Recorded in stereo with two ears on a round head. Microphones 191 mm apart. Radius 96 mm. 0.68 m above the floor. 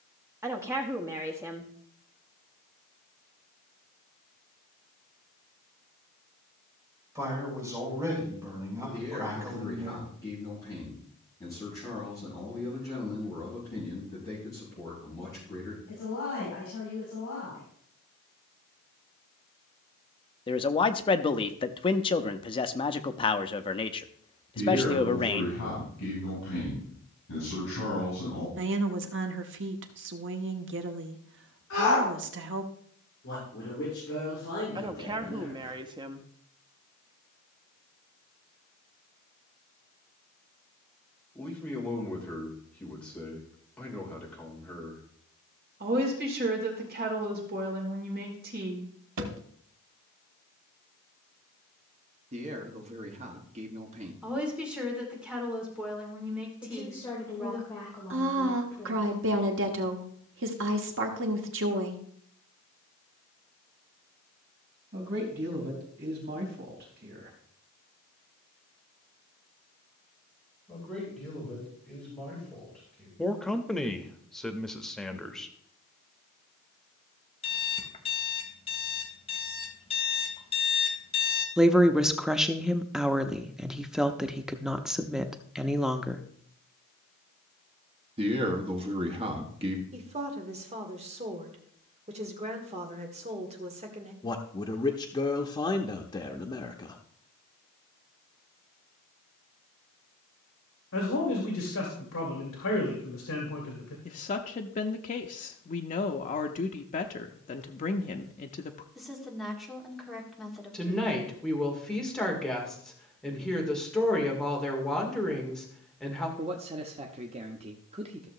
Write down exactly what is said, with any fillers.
I don't care who marries him. Fire was already burning up the air at the very top gave no pain, and Sir Charles and all the other gentlemen were of opinion that they could support a much greater... It's a lie. I tell you it's a lie. There is a widespread belief that twin children possess magical powers over nature, especially over rain. Gave no pain, and Sir Charles and all... Diana was on her feet, swinging giddily, powerless to help. What would a rich girl find? I don't care who marries him. Leave me alone with her, he would say. I know how to calm her. Always be sure that the kettle is boiling when you make tea. The air, though very hot, gave no pain. Always be sure that the kettle is boiling when you make tea. The tea started to rock back along. Ah, cried Bernardetto, his eyes sparkling with joy. A great deal of it is my fault, dear. A great deal of it is my fault, Kitty. More company, said Missus Sanders. Slavery was crushing him hourly, and he felt that he could not submit any longer. The air, though very hot, gave... He thought of his father's sword, which his grandfather had sold to a second-hand... What would a rich girl find out there in America? As long as we discuss the problem entirely from the standpoint of the... If such had been the case, we know our duty better than to bring him into the... This is the natural and correct method of... Tonight we will feast our guests and hear the story of all their wanderings and how... What satisfactory guarantee could he give?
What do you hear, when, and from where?
0.4 s a woman speaking: 15° right (ahead or behind), 1.1 m
7.2 s a man speaking: 15° right (ahead or behind), 3.5 m
8.9 s a man speaking: 20° left (ahead or behind), 4.5 m
15.9 s a woman speaking: 65° left (ahead or behind), 6 m
20.5 s a man speaking: 25° left (ahead or behind), 0.5 m
24.6 s a man speaking: 70° left (ahead or behind), 6 m
28.6 s a woman speaking: 60° right (ahead or behind), 1.1 m
31.7 s a shout: 75° left (ahead or behind), 6.5 m
33.2 s a man speaking: 55° left (ahead or behind), 6.5 m
34.8 s a woman speaking: 20° right (ahead or behind), 0.6 m
41.4 s a man speaking: 5° left (ahead or behind), 3 m
45.8 s a woman speaking: 45° right (ahead or behind), 2.5 m
49.2 s a thud: 60° right (ahead or behind), 1.0 m
52.3 s a man speaking: 30° right (ahead or behind), 1.3 m
54.2 s a woman speaking: 5° right (ahead or behind), 2.5 m
56.6 s a woman speaking: 15° left (ahead or behind), 2.5 m
58.1 s a woman speaking: 60° right (ahead or behind), 1.5 m
64.9 s a man speaking: 55° right (ahead or behind), 4 m
70.7 s a man speaking: 5° left (ahead or behind), 6 m
73.2 s a man speaking: centre (ahead or behind), 0.7 m
77.4 s an alarm clock: 25° left (ahead or behind), 1.3 m
81.6 s a woman speaking: 5° right (ahead or behind), 0.5 m
88.2 s a man speaking: 25° right (ahead or behind), 1.3 m
89.9 s a woman speaking: 30° right (ahead or behind), 1.6 m
94.2 s a man speaking: 20° left (ahead or behind), 0.6 m
100.9 s a man speaking: 65° left (ahead or behind), 2 m
104.0 s a woman speaking: 35° left (ahead or behind), 0.5 m
109.0 s a woman speaking: centre (ahead or behind), 1.7 m
110.7 s a woman speaking: 5° left (ahead or behind), 1.8 m
116.4 s a man speaking: 30° right (ahead or behind), 0.7 m